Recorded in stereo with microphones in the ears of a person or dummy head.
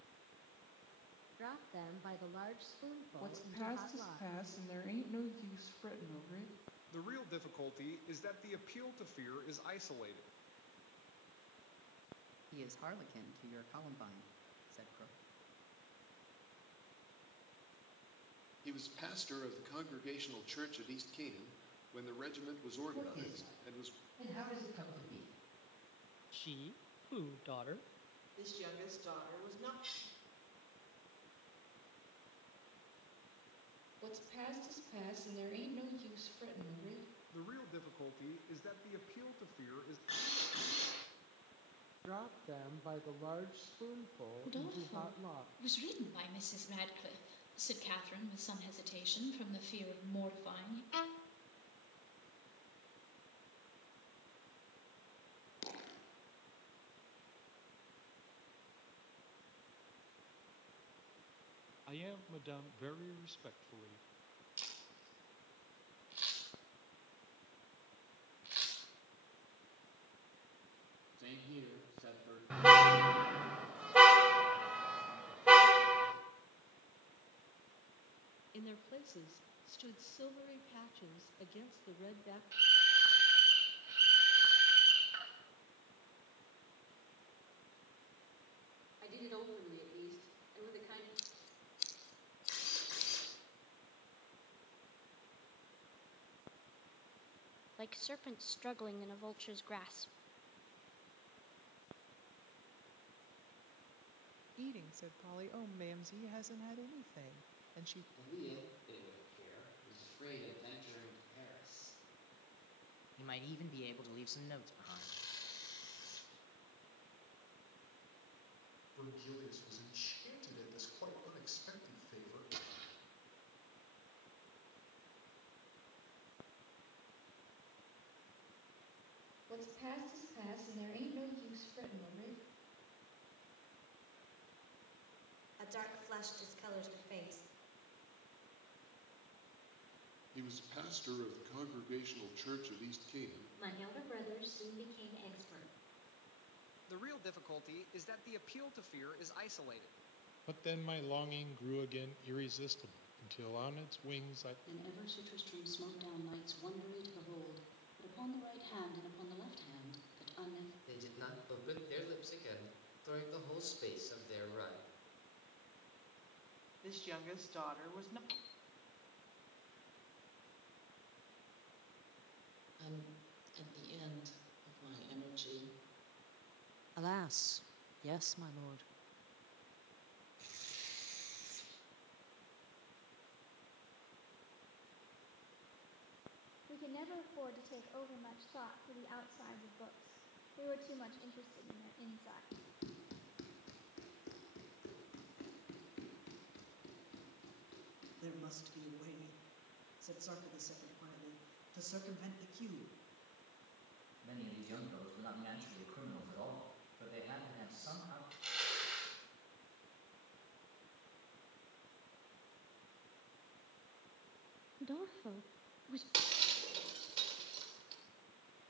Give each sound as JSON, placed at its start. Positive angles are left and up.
{"t": 1.4, "sound": "a woman speaking", "side_deg": -60, "distance_m": 1.2}
{"t": 3.2, "sound": "a woman speaking", "side_deg": 20, "distance_m": 2.5}
{"t": 6.9, "sound": "a man speaking", "side_deg": 60, "distance_m": 1.4}
{"t": 12.5, "sound": "a man speaking", "side_deg": -55, "distance_m": 1.8}
{"t": 18.6, "sound": "a man speaking", "side_deg": 5, "distance_m": 3.0}
{"t": 22.9, "sound": "a man speaking", "side_deg": -15, "distance_m": 10.0}
{"t": 26.3, "sound": "a woman speaking", "side_deg": 30, "distance_m": 0.7}
{"t": 28.4, "sound": "a woman speaking", "side_deg": -60, "distance_m": 6.0}
{"t": 29.8, "sound": "a cough", "side_deg": 0, "distance_m": 9.0}
{"t": 34.0, "sound": "a woman speaking", "side_deg": -35, "distance_m": 8.5}
{"t": 37.3, "sound": "a man speaking", "side_deg": 80, "distance_m": 1.5}
{"t": 40.1, "sound": "a drill", "side_deg": 35, "distance_m": 9.0}
{"t": 42.0, "sound": "a woman speaking", "side_deg": -20, "distance_m": 1.6}
{"t": 44.5, "sound": "a woman speaking", "side_deg": 40, "distance_m": 4.0}
{"t": 50.9, "sound": "a violin", "side_deg": 65, "distance_m": 0.9}
{"t": 55.6, "sound": "a dropped coin", "side_deg": 60, "distance_m": 7.0}
{"t": 61.9, "sound": "a man speaking", "side_deg": 0, "distance_m": 1.0}
{"t": 64.6, "sound": "a camera shutter", "side_deg": -10, "distance_m": 9.5}
{"t": 71.2, "sound": "a man speaking", "side_deg": -75, "distance_m": 4.5}
{"t": 72.5, "sound": "a car horn", "side_deg": -5, "distance_m": 3.0}
{"t": 78.5, "sound": "a woman speaking", "side_deg": 45, "distance_m": 1.5}
{"t": 82.5, "sound": "a scream", "side_deg": -20, "distance_m": 3.0}
{"t": 89.0, "sound": "a woman speaking", "side_deg": -15, "distance_m": 6.0}
{"t": 91.2, "sound": "scissors", "side_deg": 45, "distance_m": 3.0}
{"t": 92.5, "sound": "a drill", "side_deg": 75, "distance_m": 5.5}
{"t": 97.8, "sound": "a woman speaking", "side_deg": 5, "distance_m": 0.5}
{"t": 104.6, "sound": "a woman speaking", "side_deg": -40, "distance_m": 0.8}
{"t": 108.2, "sound": "a man speaking", "side_deg": 35, "distance_m": 5.5}
{"t": 113.2, "sound": "a man speaking", "side_deg": 55, "distance_m": 1.3}
{"t": 114.8, "sound": "tearing paper", "side_deg": 25, "distance_m": 2.0}
{"t": 119.0, "sound": "a man speaking", "side_deg": 85, "distance_m": 7.5}
{"t": 122.5, "sound": "an explosion", "side_deg": -60, "distance_m": 5.0}
{"t": 129.5, "sound": "a woman speaking", "side_deg": -15, "distance_m": 8.5}
{"t": 135.6, "sound": "a woman speaking", "side_deg": -55, "distance_m": 7.0}
{"t": 140.3, "sound": "a man speaking", "side_deg": -35, "distance_m": 3.5}
{"t": 143.6, "sound": "a woman speaking", "side_deg": 10, "distance_m": 6.5}
{"t": 146.9, "sound": "a man speaking", "side_deg": 80, "distance_m": 0.8}
{"t": 150.5, "sound": "a man speaking", "side_deg": 40, "distance_m": 1.0}
{"t": 154.7, "sound": "a woman speaking", "side_deg": 25, "distance_m": 5.5}
{"t": 160.9, "sound": "a man speaking", "side_deg": 80, "distance_m": 5.5}
{"t": 166.8, "sound": "a woman speaking", "side_deg": 0, "distance_m": 3.0}
{"t": 168.3, "sound": "a piano", "side_deg": 35, "distance_m": 1.0}
{"t": 172.8, "sound": "a woman speaking", "side_deg": -40, "distance_m": 6.0}
{"t": 177.0, "sound": "a woman speaking", "side_deg": -55, "distance_m": 0.6}
{"t": 180.4, "sound": "tearing paper", "side_deg": -40, "distance_m": 7.0}
{"t": 186.7, "sound": "a woman speaking", "side_deg": 25, "distance_m": 1.7}
{"t": 192.5, "sound": "running footsteps", "side_deg": 50, "distance_m": 2.5}
{"t": 198.2, "sound": "a man speaking", "side_deg": -75, "distance_m": 4.0}
{"t": 204.2, "sound": "a man speaking", "side_deg": -40, "distance_m": 8.0}
{"t": 208.3, "sound": "crushing", "side_deg": 0, "distance_m": 7.5}
{"t": 214.8, "sound": "a woman speaking", "side_deg": -5, "distance_m": 0.6}
{"t": 216.1, "sound": "breaking glass", "side_deg": -30, "distance_m": 3.5}